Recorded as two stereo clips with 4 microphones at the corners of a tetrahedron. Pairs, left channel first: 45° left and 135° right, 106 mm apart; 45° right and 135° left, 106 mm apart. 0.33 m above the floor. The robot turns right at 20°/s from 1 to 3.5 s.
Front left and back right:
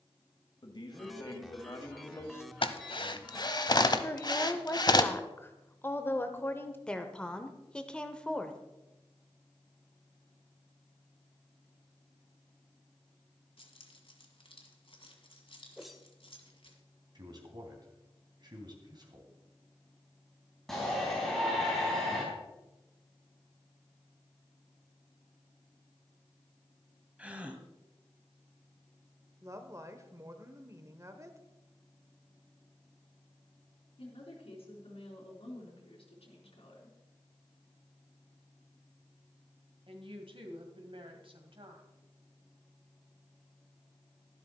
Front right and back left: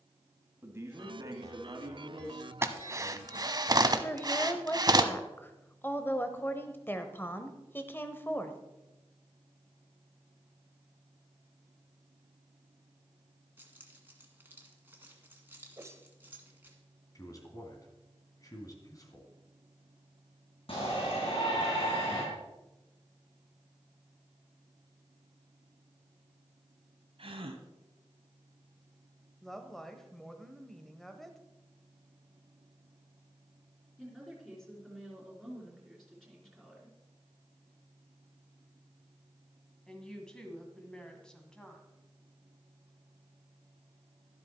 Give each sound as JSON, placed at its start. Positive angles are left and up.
{"t": 0.6, "sound": "a man speaking", "azimuth_deg": 75, "distance_m": 1.8}
{"t": 2.6, "sound": "a drill", "azimuth_deg": 70, "distance_m": 0.8}
{"t": 4.0, "sound": "a woman speaking", "azimuth_deg": 0, "distance_m": 1.0}
{"t": 6.9, "sound": "a woman speaking", "azimuth_deg": -20, "distance_m": 1.0}
{"t": 13.6, "sound": "keys jangling", "azimuth_deg": 65, "distance_m": 1.9}
{"t": 15.8, "sound": "a whoosh", "azimuth_deg": 140, "distance_m": 1.0}
{"t": 17.1, "sound": "a man speaking", "azimuth_deg": -95, "distance_m": 2.5}
{"t": 20.7, "sound": "a shout", "azimuth_deg": -40, "distance_m": 3.5}
{"t": 27.2, "sound": "a gasp", "azimuth_deg": 150, "distance_m": 1.2}
{"t": 29.4, "sound": "a woman speaking", "azimuth_deg": -130, "distance_m": 1.2}
{"t": 34.0, "sound": "a woman speaking", "azimuth_deg": 40, "distance_m": 4.0}
{"t": 39.9, "sound": "a woman speaking", "azimuth_deg": -125, "distance_m": 2.0}